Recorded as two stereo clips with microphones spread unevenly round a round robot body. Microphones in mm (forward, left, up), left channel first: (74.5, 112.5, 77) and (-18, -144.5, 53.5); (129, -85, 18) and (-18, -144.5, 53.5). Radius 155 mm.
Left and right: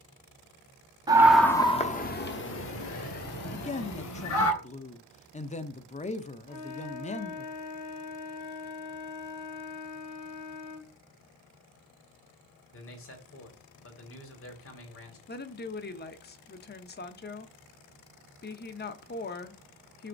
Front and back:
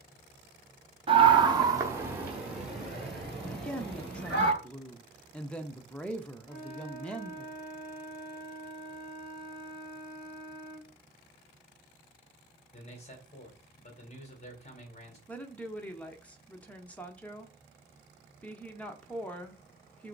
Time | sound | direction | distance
1.1 | a scream | 130° right | 1.0 m
3.5 | a woman speaking | 40° left | 0.7 m
6.5 | a flute | 60° left | 1.3 m
12.7 | a man speaking | 40° left | 2 m
15.3 | a woman speaking | 65° left | 0.8 m